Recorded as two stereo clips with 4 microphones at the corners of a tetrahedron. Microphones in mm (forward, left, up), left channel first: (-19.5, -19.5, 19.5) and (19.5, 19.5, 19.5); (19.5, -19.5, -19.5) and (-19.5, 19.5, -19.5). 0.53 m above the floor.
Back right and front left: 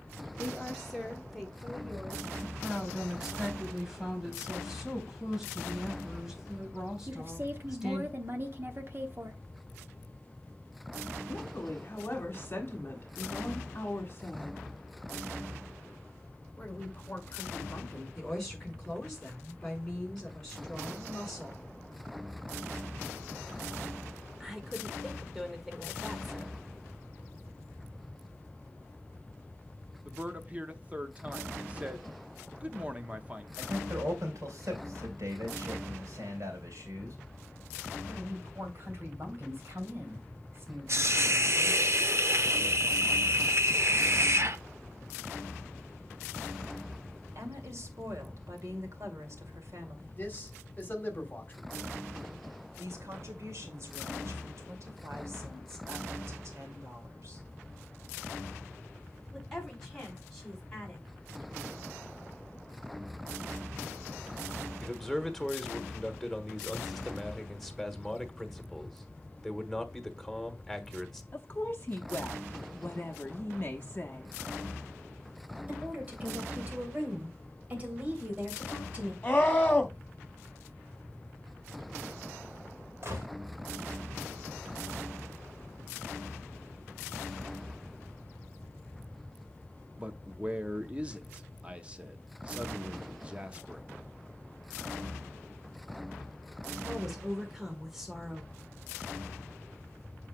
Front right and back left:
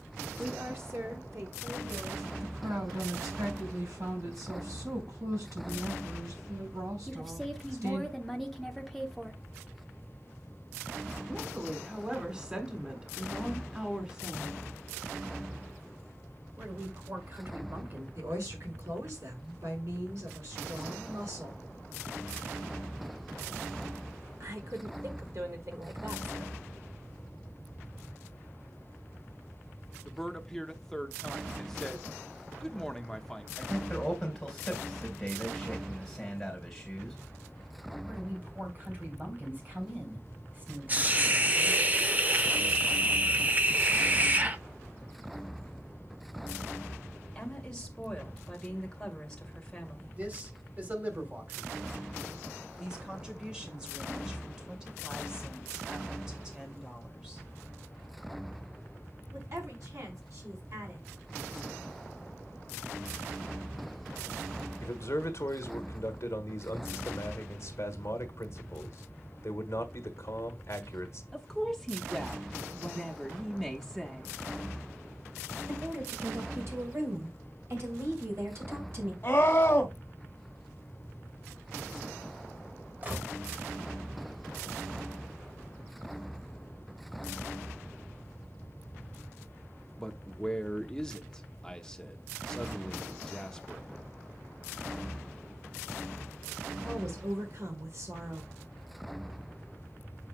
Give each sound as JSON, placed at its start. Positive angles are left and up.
{"t": 0.4, "sound": "a woman speaking", "azimuth_deg": 165, "distance_m": 0.7}
{"t": 2.4, "sound": "a woman speaking", "azimuth_deg": 125, "distance_m": 3.0}
{"t": 7.1, "sound": "a woman speaking", "azimuth_deg": 45, "distance_m": 0.9}
{"t": 11.3, "sound": "a woman speaking", "azimuth_deg": -155, "distance_m": 1.5}
{"t": 16.6, "sound": "a woman speaking", "azimuth_deg": 170, "distance_m": 1.9}
{"t": 18.1, "sound": "a woman speaking", "azimuth_deg": 145, "distance_m": 5.5}
{"t": 24.4, "sound": "a woman speaking", "azimuth_deg": 130, "distance_m": 1.6}
{"t": 30.1, "sound": "a man speaking", "azimuth_deg": 30, "distance_m": 0.7}
{"t": 33.6, "sound": "a man speaking", "azimuth_deg": 45, "distance_m": 3.0}
{"t": 38.0, "sound": "a woman speaking", "azimuth_deg": 85, "distance_m": 3.5}
{"t": 40.9, "sound": "a hiss", "azimuth_deg": 80, "distance_m": 0.5}
{"t": 47.4, "sound": "a woman speaking", "azimuth_deg": 35, "distance_m": 2.0}
{"t": 50.2, "sound": "a man speaking", "azimuth_deg": 180, "distance_m": 1.8}
{"t": 52.8, "sound": "a woman speaking", "azimuth_deg": 60, "distance_m": 2.5}
{"t": 59.3, "sound": "a woman speaking", "azimuth_deg": 145, "distance_m": 4.0}
{"t": 64.8, "sound": "a man speaking", "azimuth_deg": -50, "distance_m": 1.3}
{"t": 71.3, "sound": "a woman speaking", "azimuth_deg": -140, "distance_m": 0.7}
{"t": 75.7, "sound": "a woman speaking", "azimuth_deg": 105, "distance_m": 3.0}
{"t": 79.2, "sound": "a scream", "azimuth_deg": -70, "distance_m": 1.1}
{"t": 83.0, "sound": "a gunshot", "azimuth_deg": 80, "distance_m": 2.0}
{"t": 90.0, "sound": "a man speaking", "azimuth_deg": 15, "distance_m": 0.7}
{"t": 96.8, "sound": "a woman speaking", "azimuth_deg": 130, "distance_m": 1.5}